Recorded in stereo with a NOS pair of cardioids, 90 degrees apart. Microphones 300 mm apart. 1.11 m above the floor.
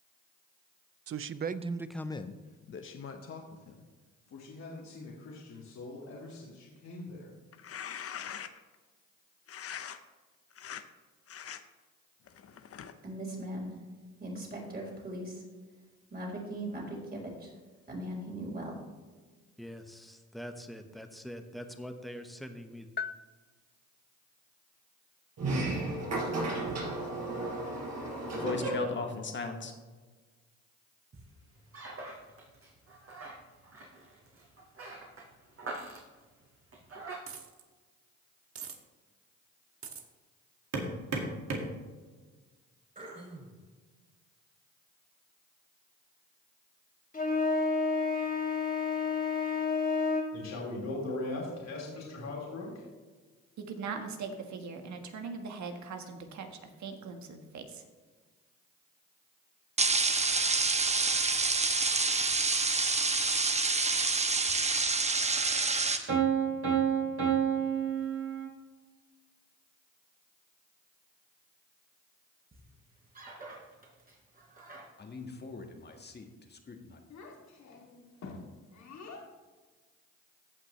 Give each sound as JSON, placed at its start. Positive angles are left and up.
{"t": 1.1, "sound": "a man speaking", "azimuth_deg": -55, "distance_m": 0.7}
{"t": 7.5, "sound": "tearing paper", "azimuth_deg": 50, "distance_m": 0.8}
{"t": 13.0, "sound": "a woman speaking", "azimuth_deg": -30, "distance_m": 4.5}
{"t": 19.6, "sound": "a man speaking", "azimuth_deg": 0, "distance_m": 1.1}
{"t": 23.0, "sound": "a bell", "azimuth_deg": 35, "distance_m": 0.5}
{"t": 25.4, "sound": "a sliding door", "azimuth_deg": -60, "distance_m": 5.0}
{"t": 28.3, "sound": "a man speaking", "azimuth_deg": 40, "distance_m": 1.6}
{"t": 31.1, "sound": "a squeak", "azimuth_deg": -50, "distance_m": 4.0}
{"t": 37.3, "sound": "a dropped coin", "azimuth_deg": -50, "distance_m": 1.3}
{"t": 40.7, "sound": "hammering", "azimuth_deg": -60, "distance_m": 2.0}
{"t": 43.0, "sound": "throat clearing", "azimuth_deg": -25, "distance_m": 4.5}
{"t": 47.1, "sound": "a flute", "azimuth_deg": 30, "distance_m": 2.5}
{"t": 50.3, "sound": "a man speaking", "azimuth_deg": 60, "distance_m": 3.5}
{"t": 53.6, "sound": "a woman speaking", "azimuth_deg": -65, "distance_m": 1.6}
{"t": 59.8, "sound": "frying", "azimuth_deg": -20, "distance_m": 1.0}
{"t": 66.1, "sound": "a piano", "azimuth_deg": -45, "distance_m": 3.5}
{"t": 72.5, "sound": "a squeak", "azimuth_deg": -30, "distance_m": 4.0}
{"t": 75.0, "sound": "a man speaking", "azimuth_deg": 35, "distance_m": 1.6}
{"t": 77.1, "sound": "a child speaking", "azimuth_deg": 65, "distance_m": 2.5}